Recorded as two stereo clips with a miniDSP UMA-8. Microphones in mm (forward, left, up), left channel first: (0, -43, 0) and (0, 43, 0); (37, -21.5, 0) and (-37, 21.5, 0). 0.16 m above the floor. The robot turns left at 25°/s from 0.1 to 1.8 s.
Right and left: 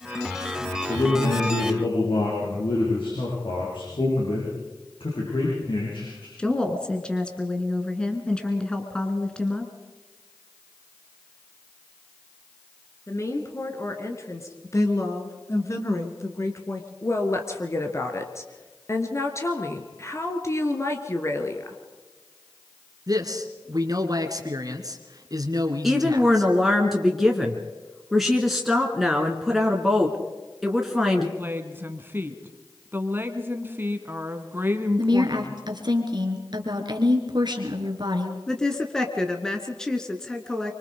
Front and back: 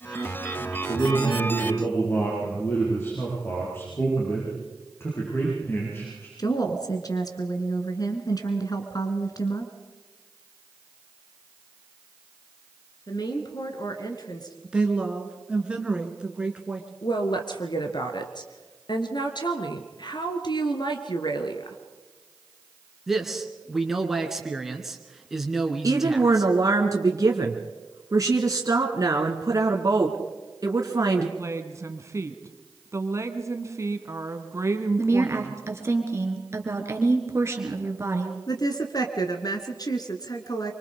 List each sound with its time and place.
0.9 s a man speaking: 70° right, 8 m; by 6.3 s 90° right, 8 m
6.4 s a woman speaking: 15° right, 2 m
13.1 s a woman speaking: 45° right, 2.5 m
14.6 s a woman speaking: 135° right, 2.5 m
17.0 s a woman speaking: 40° right, 2.5 m
23.1 s a man speaking: 65° left, 2 m
25.8 s a woman speaking: straight behind, 2.0 m
31.4 s a woman speaking: 135° left, 1.9 m
35.0 s a woman speaking: 100° left, 3 m
38.5 s a woman speaking: 10° right, 1.9 m